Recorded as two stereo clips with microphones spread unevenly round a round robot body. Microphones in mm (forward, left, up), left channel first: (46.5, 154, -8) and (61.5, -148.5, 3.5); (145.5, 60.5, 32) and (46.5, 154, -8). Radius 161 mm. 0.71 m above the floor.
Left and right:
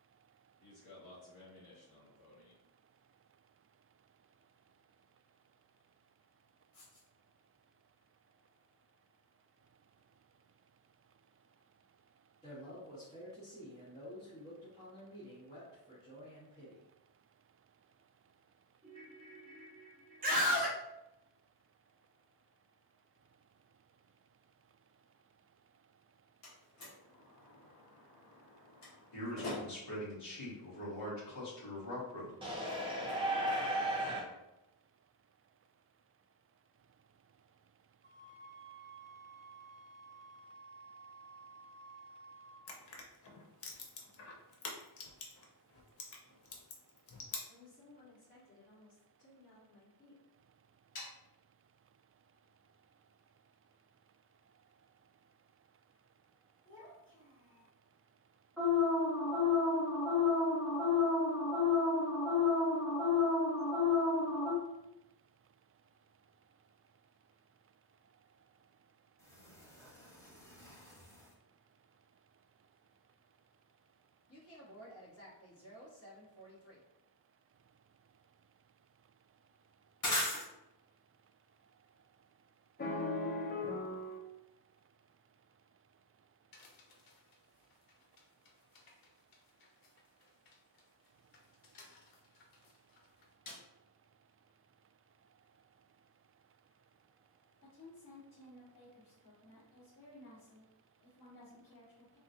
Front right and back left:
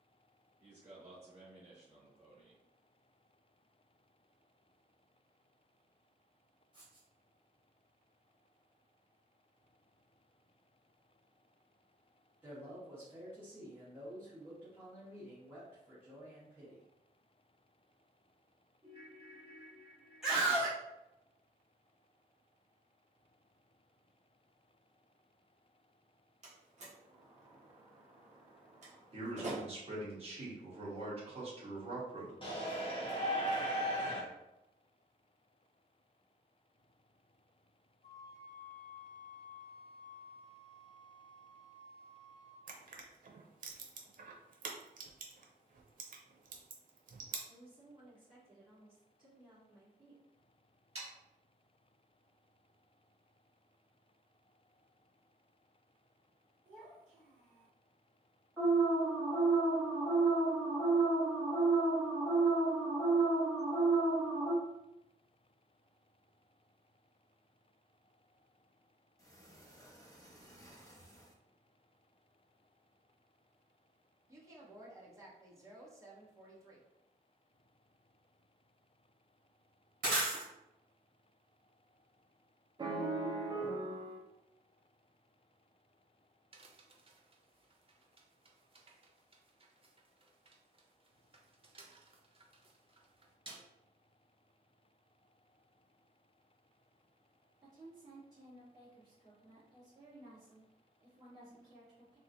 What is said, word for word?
He's got lots of ammunition on the pony. Their love was fair to see, and those who looked upon their meeting wept for joy and pity. Here is one spreading its sheet over a large cluster of rock growth. It was so unexpected, it almost took me out of my feet. You came aboard at exactly zero seven forty-three. A tin cent tin of baker's coconut tastes very nicely if one doesn't care to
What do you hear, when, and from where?
0.6 s a man speaking: 80° left, 1.9 m; by 2.6 s 100° left, 2.5 m
6.7 s writing: 75° left, 1.4 m
12.4 s a man speaking: 135° left, 1.2 m
18.8 s a ringtone: 165° right, 0.8 m
20.2 s a scream: 150° right, 0.7 m
26.4 s a door slam: 130° left, 1.3 m
29.1 s a man speaking: 105° left, 1.7 m
32.4 s a shout: 45° right, 0.7 m
38.0 s a flute: 35° right, 0.8 m
42.7 s crushing: 125° left, 0.5 m
47.5 s a woman speaking: 145° left, 1.6 m
51.0 s sawing: 90° left, 1.9 m
56.6 s a child speaking: 160° left, 1.4 m
58.6 s an alarm: 175° left, 1.5 m
69.2 s a sliding door: 10° left, 0.8 m
74.3 s a woman speaking: 100° left, 1.2 m
80.0 s breaking glass: 135° left, 1.8 m
82.8 s a piano: 140° left, 0.5 m
86.5 s a crack: 80° left, 0.8 m
93.5 s a snare drum: 80° left, 2.0 m
97.6 s a woman speaking: 120° left, 1.4 m